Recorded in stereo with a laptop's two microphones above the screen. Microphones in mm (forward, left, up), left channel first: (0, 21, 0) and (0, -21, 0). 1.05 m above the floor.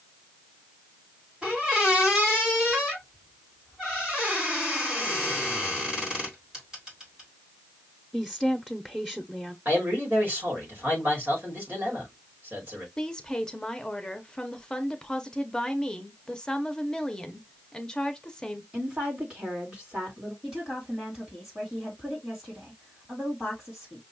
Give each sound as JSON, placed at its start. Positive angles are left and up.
{"t": 1.4, "sound": "a squeak", "side_deg": -15, "distance_m": 2.0}
{"t": 8.1, "sound": "a woman speaking", "side_deg": 0, "distance_m": 0.7}
{"t": 9.7, "sound": "a man speaking", "side_deg": -50, "distance_m": 2.5}
{"t": 13.0, "sound": "a woman speaking", "side_deg": 15, "distance_m": 0.7}
{"t": 18.7, "sound": "a woman speaking", "side_deg": -25, "distance_m": 2.0}
{"t": 20.4, "sound": "a woman speaking", "side_deg": -20, "distance_m": 2.0}